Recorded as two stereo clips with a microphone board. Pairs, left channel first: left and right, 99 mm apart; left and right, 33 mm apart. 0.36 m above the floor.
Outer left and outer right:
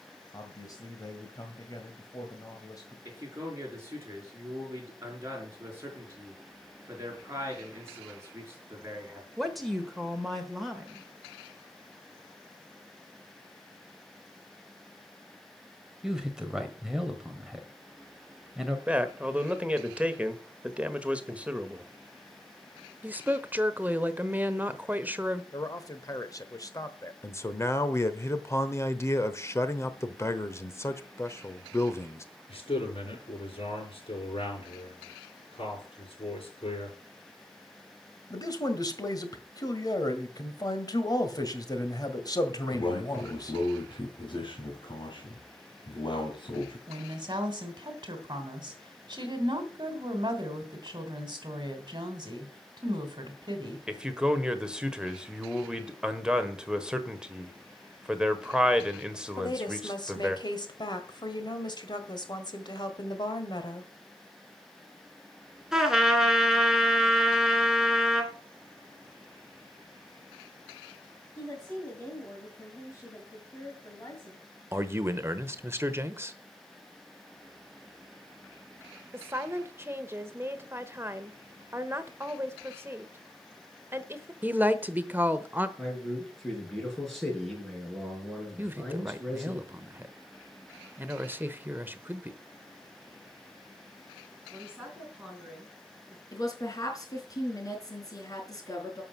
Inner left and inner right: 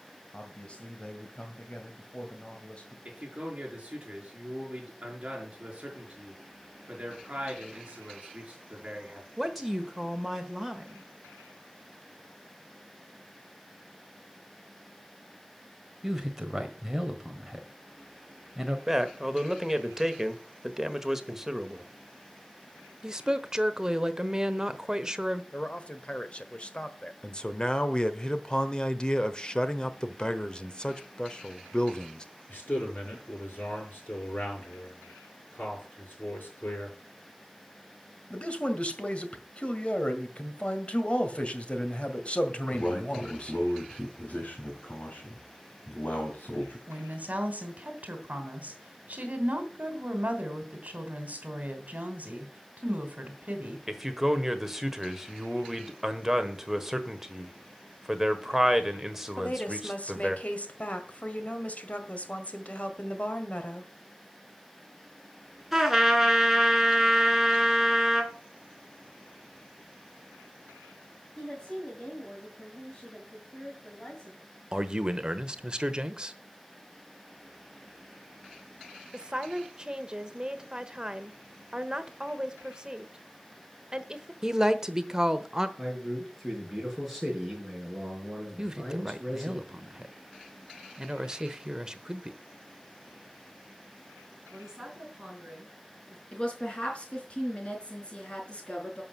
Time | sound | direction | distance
0.3 | a man speaking | 35° left (ahead or behind) | 2 m
3.0 | a man speaking | 30° right (ahead or behind) | 5 m
9.4 | a woman speaking | centre (ahead or behind) | 1.5 m
16.0 | a man speaking | 5° right (ahead or behind) | 1.5 m
18.9 | a man speaking | 10° right (ahead or behind) | 1.2 m
23.0 | a woman speaking | 20° right (ahead or behind) | 0.9 m
25.5 | a man speaking | 35° left (ahead or behind) | 1.1 m
27.2 | a man speaking | 30° left (ahead or behind) | 0.9 m
32.5 | a man speaking | 70° left (ahead or behind) | 6 m
38.3 | a man speaking | 40° left (ahead or behind) | 1.7 m
42.7 | a man speaking | 50° left (ahead or behind) | 3 m
46.9 | a woman speaking | 50° right (ahead or behind) | 2.5 m
53.9 | a man speaking | 10° right (ahead or behind) | 1.3 m
59.4 | a woman speaking | 50° left (ahead or behind) | 1.8 m
65.7 | a trumpet | 5° right (ahead or behind) | 2 m
71.4 | a woman speaking | 25° left (ahead or behind) | 3 m
74.7 | a man speaking | 25° right (ahead or behind) | 1.0 m
79.1 | a woman speaking | 25° right (ahead or behind) | 0.9 m
84.4 | a woman speaking | 20° right (ahead or behind) | 0.8 m
85.8 | a man speaking | centre (ahead or behind) | 6 m
88.6 | a man speaking | 20° right (ahead or behind) | 0.9 m
94.5 | a woman speaking | 10° right (ahead or behind) | 5 m
96.3 | a woman speaking | 35° left (ahead or behind) | 4 m